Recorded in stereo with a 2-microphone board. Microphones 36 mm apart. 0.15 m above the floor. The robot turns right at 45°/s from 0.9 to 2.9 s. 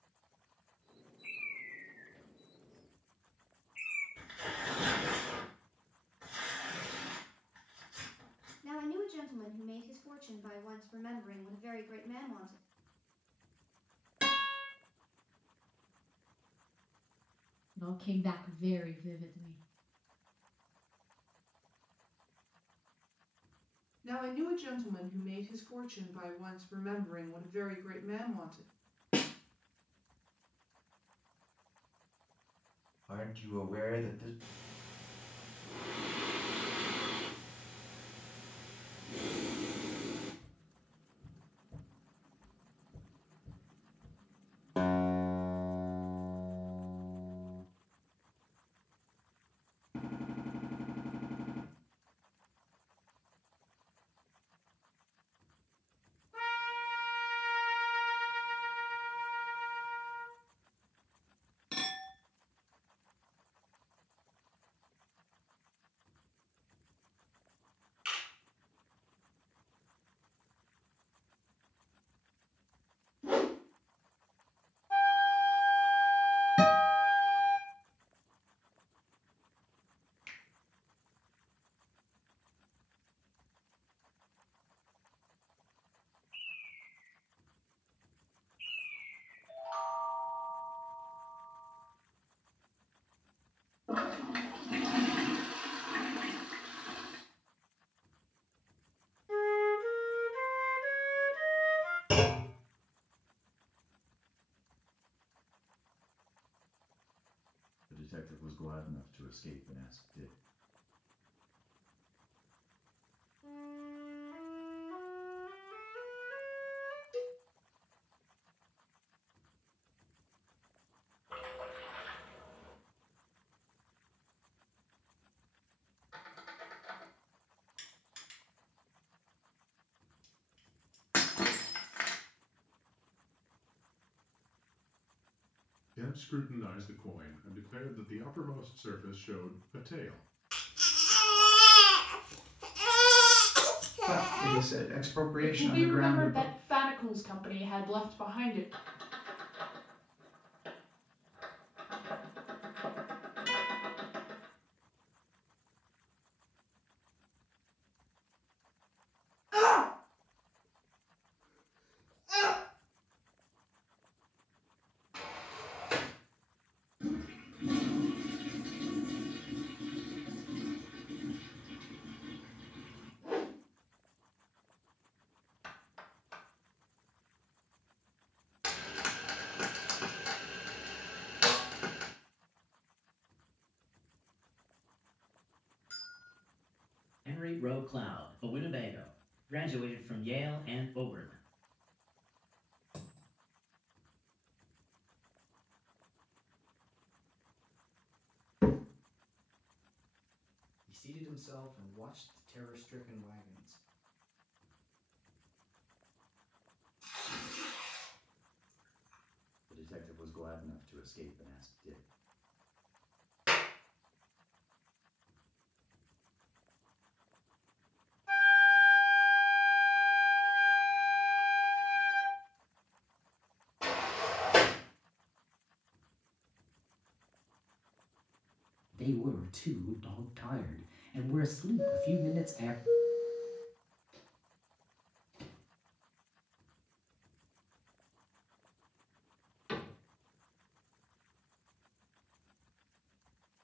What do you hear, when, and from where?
1.2 s a bird: 45° right (ahead or behind), 0.8 m; by 4.1 s 25° right (ahead or behind), 0.8 m
4.2 s tearing paper: 15° right (ahead or behind), 1.9 m
8.6 s a woman speaking: 30° left (ahead or behind), 1.3 m
14.2 s a guitar: 35° right (ahead or behind), 2 m
17.8 s a woman speaking: centre (ahead or behind), 1.1 m
24.0 s a woman speaking: 35° right (ahead or behind), 1.8 m
29.1 s a snare drum: 50° left (ahead or behind), 0.5 m
33.1 s a man speaking: 30° left (ahead or behind), 1.6 m
34.4 s breathing: 40° right (ahead or behind), 1.5 m
40.4 s tapping: 10° left (ahead or behind), 1.9 m
44.8 s a guitar: 10° right (ahead or behind), 0.6 m
49.9 s a gunshot: 25° left (ahead or behind), 1.8 m
56.3 s a trumpet: 20° left (ahead or behind), 1.5 m
61.7 s a clink: 20° left (ahead or behind), 0.9 m
68.0 s a camera shutter: 30° right (ahead or behind), 1.0 m
73.2 s a whoosh: 50° right (ahead or behind), 1.0 m
74.9 s a flute: 50° left (ahead or behind), 0.9 m
76.6 s a guitar: 30° right (ahead or behind), 1.5 m
80.3 s a finger snap: 10° right (ahead or behind), 0.8 m
86.3 s a bird: 15° left (ahead or behind), 1.2 m
89.5 s a chime: 45° right (ahead or behind), 1.0 m
93.9 s a toilet flushing: 40° right (ahead or behind), 0.5 m
99.3 s a flute: 20° right (ahead or behind), 0.6 m
102.1 s a clunk: 30° right (ahead or behind), 1.0 m
107.9 s a man speaking: 40° left (ahead or behind), 1.6 m
113.4 s a flute: 30° left (ahead or behind), 0.5 m
117.1 s a cowbell: 5° right (ahead or behind), 2 m
121.3 s a splash: 25° right (ahead or behind), 1.6 m
126.1 s a squeak: 10° left (ahead or behind), 1.7 m
127.8 s crushing: 20° right (ahead or behind), 2 m
131.1 s breaking glass: 80° left, 0.6 m
136.0 s a man speaking: 30° left (ahead or behind), 1.9 m
140.5 s a baby crying: 20° left (ahead or behind), 0.5 m
144.1 s a man speaking: 20° right (ahead or behind), 1.8 m
145.4 s a woman speaking: 35° left (ahead or behind), 1.1 m
148.7 s a squeak: 40° right (ahead or behind), 1.9 m
153.5 s a guitar: 30° right (ahead or behind), 2 m
159.5 s a shout: centre (ahead or behind), 1.6 m
165.1 s a sliding door: 20° right (ahead or behind), 0.9 m
167.0 s a toilet flushing: 50° right (ahead or behind), 0.6 m
173.2 s a whoosh: 35° right (ahead or behind), 1.6 m
175.6 s knocking: 5° left (ahead or behind), 1.7 m
178.6 s frying: 35° right (ahead or behind), 1.0 m
181.4 s a snare drum: 20° right (ahead or behind), 1.0 m
185.9 s a bell: 70° left (ahead or behind), 1.0 m
187.2 s a man speaking: 25° right (ahead or behind), 1.7 m
192.9 s a dropped coin: 35° right (ahead or behind), 1.6 m
198.6 s a crack: 5° left (ahead or behind), 1.0 m
200.9 s a man speaking: 5° right (ahead or behind), 1.1 m
207.0 s tearing paper: 20° left (ahead or behind), 0.9 m
209.7 s a man speaking: 25° right (ahead or behind), 1.1 m
213.5 s a clap: 30° right (ahead or behind), 1.6 m
218.3 s a flute: 20° left (ahead or behind), 1.3 m
223.8 s a sliding door: 5° left (ahead or behind), 1.6 m
228.9 s a man speaking: 10° right (ahead or behind), 1.0 m
231.8 s a chime: 5° right (ahead or behind), 0.8 m
234.1 s a microwave: 15° left (ahead or behind), 1.4 m
239.7 s a cupboard door: 15° left (ahead or behind), 1.5 m